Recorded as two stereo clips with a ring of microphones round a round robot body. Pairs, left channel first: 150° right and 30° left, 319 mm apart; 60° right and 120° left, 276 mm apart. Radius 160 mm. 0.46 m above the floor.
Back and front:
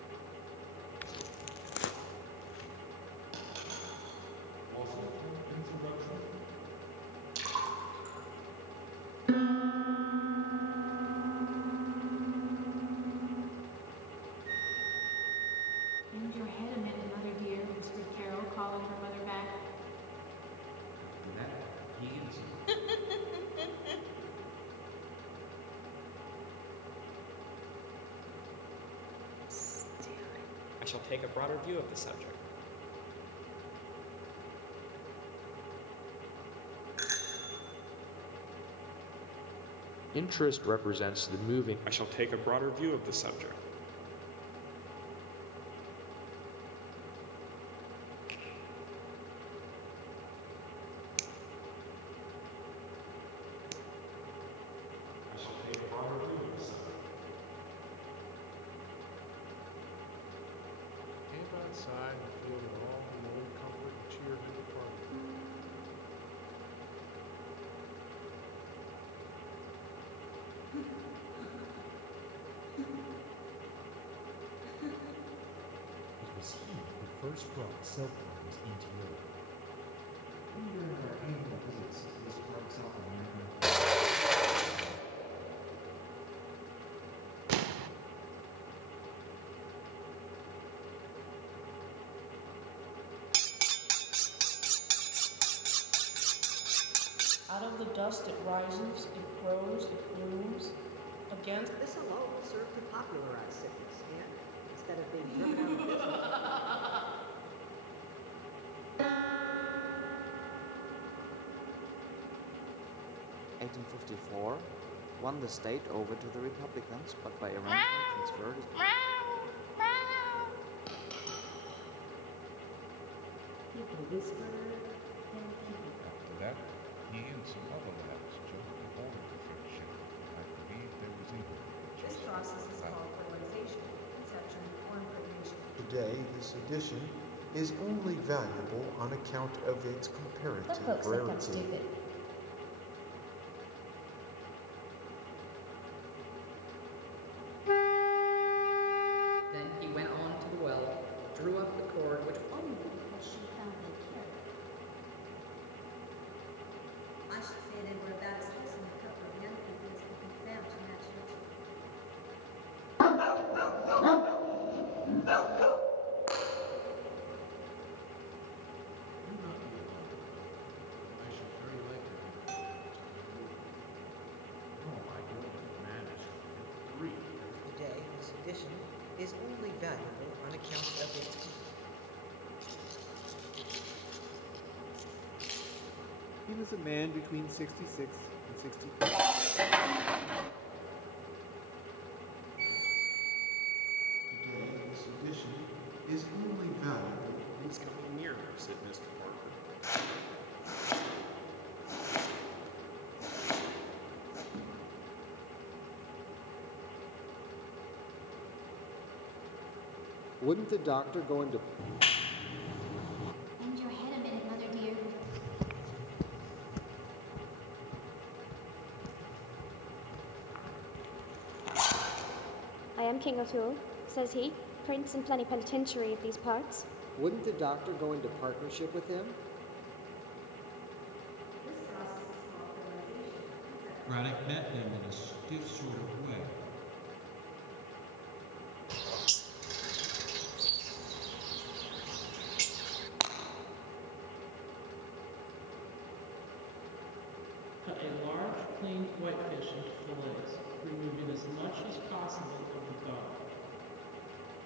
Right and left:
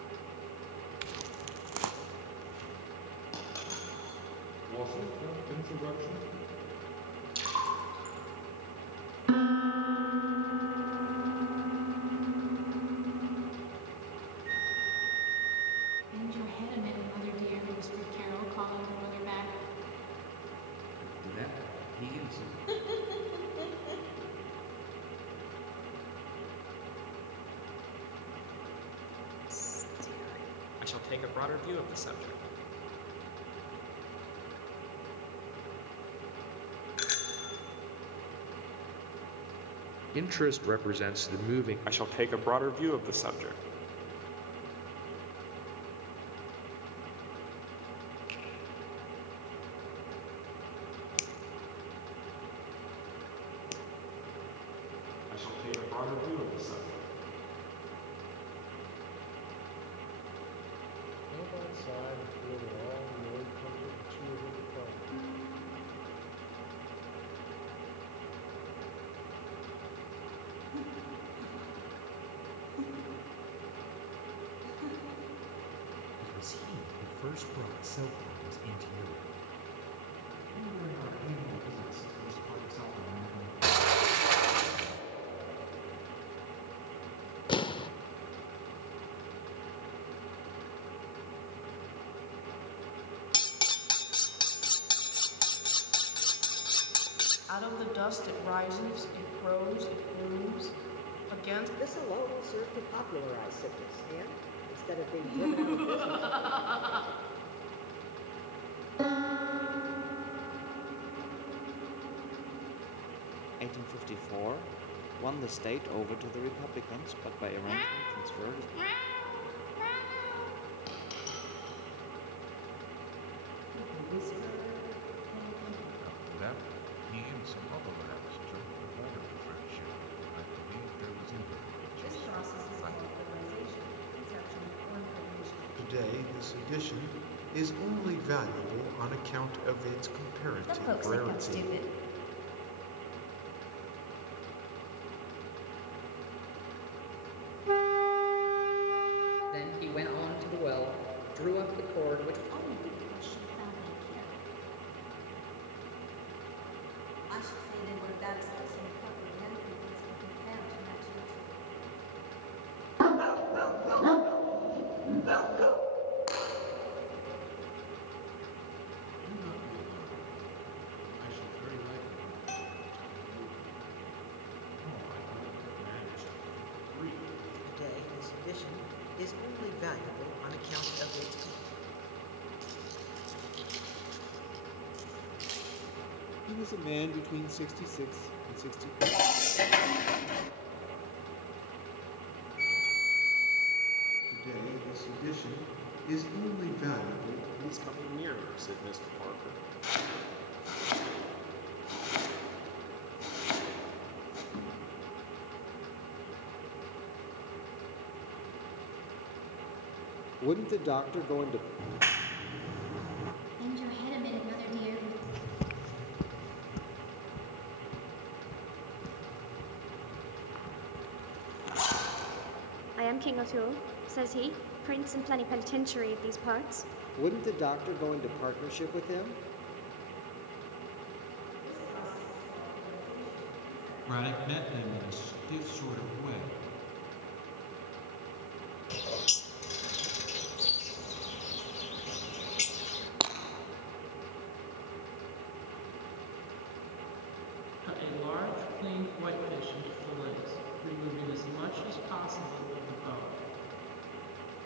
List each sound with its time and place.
1.0 s footsteps: 125° left, 0.7 m; by 2.7 s 160° left, 3 m
3.3 s a dropped coin: 20° left, 9 m
4.7 s a man speaking: 35° left, 8 m
7.3 s a splash: 50° left, 7.5 m
9.3 s a piano: 95° left, 3.5 m
14.5 s a flute: 75° left, 0.5 m
16.1 s a woman speaking: 125° left, 5.5 m
21.0 s a man speaking: 60° left, 6 m
22.7 s laughter: 140° right, 2 m
29.5 s whispering: 10° left, 0.8 m
30.8 s a man speaking: 90° right, 1.4 m
37.0 s a bicycle bell: 50° right, 2 m
40.1 s a man speaking: 145° left, 0.9 m
41.9 s a man speaking: 45° left, 1.2 m
48.3 s a finger snap: 95° left, 5.5 m
51.2 s a finger snap: 10° right, 0.6 m
55.3 s a man speaking: 30° left, 4.5 m
61.3 s a man speaking: 130° right, 1.7 m
65.1 s a guitar: 20° right, 3 m
70.7 s laughter: 150° left, 6.5 m
76.2 s a man speaking: 105° left, 1.3 m
80.5 s a man speaking: 145° left, 4.5 m
83.6 s a sliding door: 120° left, 1.0 m
87.5 s an explosion: 15° left, 0.6 m
93.3 s cutlery clinking: 15° left, 0.9 m
97.5 s a woman speaking: 40° right, 3 m
101.8 s a man speaking: 5° right, 1.3 m
105.2 s laughter: 35° left, 6 m
109.0 s a piano: 40° left, 0.6 m
113.6 s a man speaking: 35° right, 0.7 m
117.7 s a cat meowing: 130° right, 1.0 m
120.9 s a dropped coin: 65° right, 8 m
123.7 s a woman speaking: 115° left, 7.5 m
126.0 s a man speaking: 95° left, 2.0 m
132.0 s a woman speaking: 175° left, 3 m
135.8 s a man speaking: 105° left, 2 m
140.7 s a woman speaking: 45° right, 2.5 m
147.7 s a flute: 165° left, 1.4 m
149.5 s a man speaking: 15° right, 2 m
152.5 s a woman speaking: 110° left, 4.5 m
157.3 s a woman speaking: 150° left, 4.5 m
163.0 s a dog barking: 170° left, 1.3 m
166.3 s breaking glass: 65° right, 8.5 m
169.2 s a man speaking: 80° left, 4.5 m
172.5 s a bell: 5° left, 1.8 m
174.8 s a man speaking: 115° left, 5.5 m
177.7 s a man speaking: 30° right, 2 m
180.5 s a pop: 125° left, 6 m
186.5 s a man speaking: 75° right, 0.9 m
189.0 s dishes clattering: 50° right, 0.5 m
192.6 s a flute: 30° left, 4 m
194.3 s a man speaking: 5° right, 5 m
197.6 s a man speaking: 60° left, 1.5 m
199.8 s chopping: 70° right, 3.5 m
204.5 s knocking: 20° right, 3.5 m
210.4 s a man speaking: 95° right, 0.9 m
211.8 s a clap: straight behind, 0.7 m
213.6 s a woman speaking: 70° left, 5 m
215.2 s footsteps: 45° left, 0.6 m; by 220.8 s 105° right, 5 m
220.9 s a zipper: 115° right, 4.5 m
223.0 s a woman speaking: 140° left, 0.9 m
227.2 s a man speaking: 25° right, 1.1 m
231.7 s a woman speaking: 55° right, 6.5 m
234.1 s a man speaking: 30° right, 4 m
238.9 s a bird: 10° left, 0.7 m
243.2 s breaking glass: 45° left, 2.5 m
247.8 s a woman speaking: 100° left, 6 m